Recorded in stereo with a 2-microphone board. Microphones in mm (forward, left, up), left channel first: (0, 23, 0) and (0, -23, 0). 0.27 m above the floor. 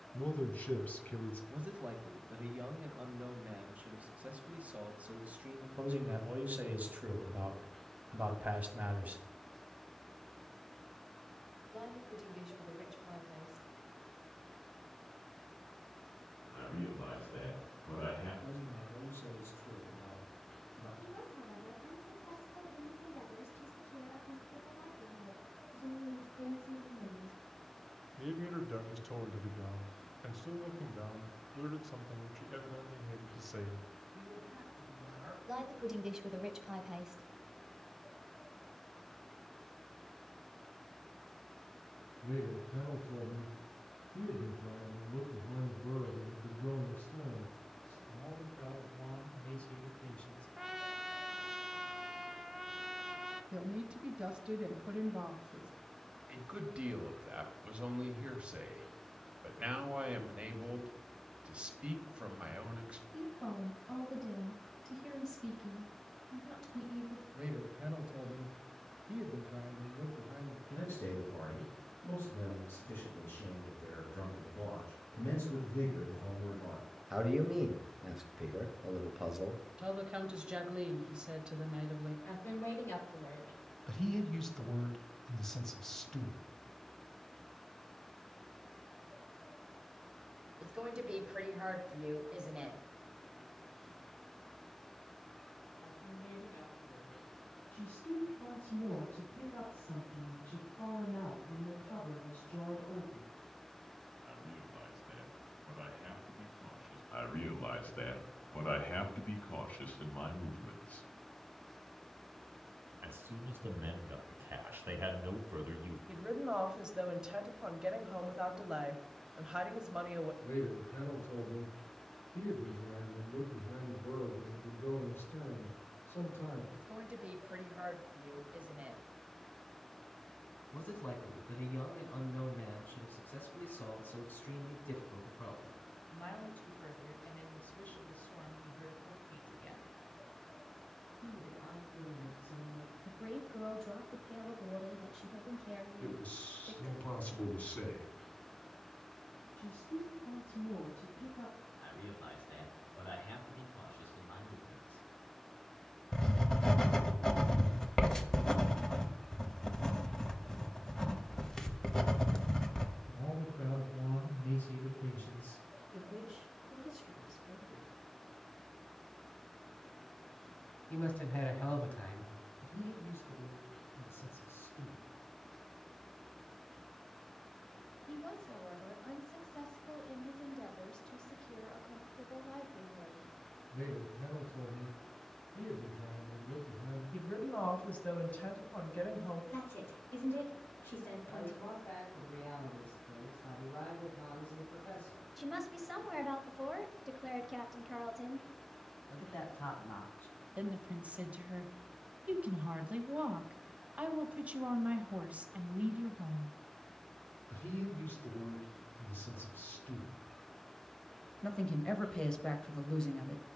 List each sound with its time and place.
0.1 s a man speaking: 40° left (ahead or behind), 1.4 m
1.5 s a man speaking: 30° right (ahead or behind), 1.1 m
5.8 s a man speaking: 35° right (ahead or behind), 1.4 m
11.7 s a woman speaking: 5° right (ahead or behind), 1.4 m
16.5 s a man speaking: 65° left (ahead or behind), 4 m
18.4 s a man speaking: 65° left (ahead or behind), 3 m
21.0 s a woman speaking: 65° left (ahead or behind), 3.5 m
25.7 s a woman speaking: 70° left (ahead or behind), 4.5 m
28.2 s a man speaking: centre (ahead or behind), 1.0 m
34.1 s a man speaking: 30° right (ahead or behind), 1.8 m
35.5 s a woman speaking: 10° right (ahead or behind), 1.3 m
42.2 s a man speaking: 50° left (ahead or behind), 2.5 m
48.1 s a man speaking: 30° left (ahead or behind), 1.5 m
50.6 s a trumpet: 5° right (ahead or behind), 0.6 m
53.5 s a woman speaking: 20° right (ahead or behind), 1.2 m
56.3 s a man speaking: 25° right (ahead or behind), 1.2 m
63.1 s a woman speaking: 5° left (ahead or behind), 1.7 m
67.3 s a man speaking: 20° right (ahead or behind), 1.3 m
70.7 s a man speaking: 65° left (ahead or behind), 4 m
77.1 s a man speaking: 5° right (ahead or behind), 0.9 m
79.8 s a woman speaking: 20° right (ahead or behind), 1.1 m
82.2 s a woman speaking: 75° left (ahead or behind), 4.5 m
83.9 s a man speaking: 10° left (ahead or behind), 1.3 m
90.6 s a woman speaking: 20° right (ahead or behind), 1.7 m
95.8 s a woman speaking: 70° left (ahead or behind), 5 m
97.7 s a woman speaking: 55° left (ahead or behind), 3 m
104.2 s a man speaking: 5° right (ahead or behind), 1.7 m
107.1 s a man speaking: 35° left (ahead or behind), 1.4 m
113.0 s a man speaking: 55° right (ahead or behind), 1.5 m
116.1 s a woman speaking: 15° right (ahead or behind), 1.1 m
120.4 s a man speaking: 70° left (ahead or behind), 4 m
126.7 s a woman speaking: 25° right (ahead or behind), 1.1 m
130.7 s a man speaking: 55° left (ahead or behind), 2.5 m
136.1 s a woman speaking: 40° left (ahead or behind), 2 m
141.2 s a woman speaking: 60° left (ahead or behind), 3.5 m
143.1 s a woman speaking: 10° left (ahead or behind), 1.5 m
146.0 s a man speaking: 35° left (ahead or behind), 2 m
149.6 s a woman speaking: 55° left (ahead or behind), 1.8 m
151.8 s a man speaking: 45° left (ahead or behind), 3 m
156.1 s writing: 15° left (ahead or behind), 0.9 m
163.1 s a man speaking: 50° left (ahead or behind), 3 m
165.9 s a woman speaking: 5° left (ahead or behind), 2 m
170.9 s a man speaking: 35° left (ahead or behind), 1.7 m
172.6 s a man speaking: 65° left (ahead or behind), 5.5 m
178.1 s a woman speaking: 20° left (ahead or behind), 1.3 m
183.7 s a man speaking: 45° left (ahead or behind), 2.5 m
187.1 s a woman speaking: 35° left (ahead or behind), 1.6 m
189.5 s a woman speaking: 60° left (ahead or behind), 3.5 m
191.3 s a man speaking: 45° left (ahead or behind), 2.5 m
195.4 s a woman speaking: centre (ahead or behind), 1.1 m
199.1 s a man speaking: 50° left (ahead or behind), 2 m
200.6 s a woman speaking: 30° right (ahead or behind), 1.0 m
207.5 s a man speaking: 60° left (ahead or behind), 3.5 m
211.4 s a woman speaking: 20° left (ahead or behind), 0.9 m